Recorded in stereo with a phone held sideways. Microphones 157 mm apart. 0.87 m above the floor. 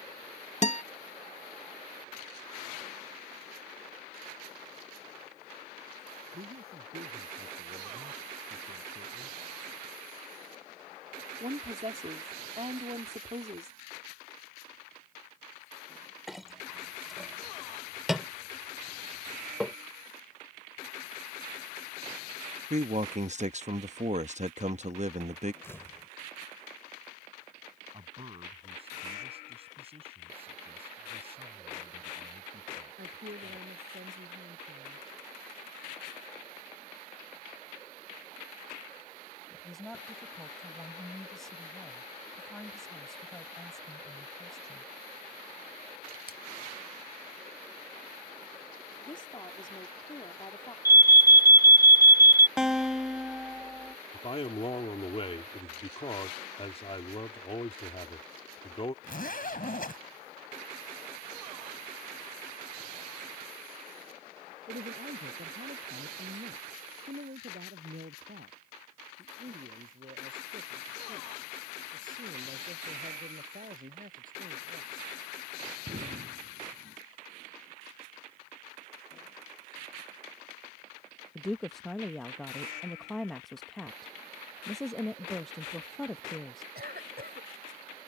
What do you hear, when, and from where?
0.6 s a guitar: 45° left (ahead or behind)
6.3 s a man speaking: 85° right
11.4 s a woman speaking: 40° right (ahead or behind)
16.3 s a clink: centre (ahead or behind)
22.7 s a man speaking: 45° right (ahead or behind)
25.6 s a camera shutter: 15° left (ahead or behind)
27.9 s a man speaking: 40° right (ahead or behind)
33.0 s a woman speaking: 75° right (ahead or behind)
39.5 s a woman speaking: 5° left (ahead or behind)
46.3 s a splash: 75° right (ahead or behind)
49.0 s a woman speaking: 30° left (ahead or behind)
50.9 s an alarm: 70° left (ahead or behind)
52.6 s a guitar: 5° right (ahead or behind)
54.1 s a man speaking: 35° left (ahead or behind)
59.0 s a zipper: 60° left (ahead or behind)
64.7 s a man speaking: 75° right (ahead or behind)
69.2 s a man speaking: 60° right (ahead or behind)
75.9 s an explosion: 65° right (ahead or behind)
81.3 s a woman speaking: centre (ahead or behind)
86.8 s a cough: 80° right